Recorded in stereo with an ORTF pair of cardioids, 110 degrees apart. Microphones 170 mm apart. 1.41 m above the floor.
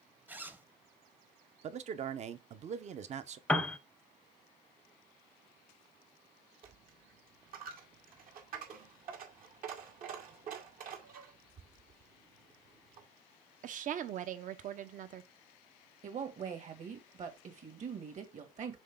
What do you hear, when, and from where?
0.3 s a zipper: 10° right, 0.8 m
1.6 s a man speaking: 45° right, 0.8 m
3.5 s a piano: 5° left, 0.7 m
6.6 s a dropped coin: 65° right, 2 m
13.6 s a woman speaking: 55° right, 0.9 m
16.0 s a woman speaking: 50° right, 2.0 m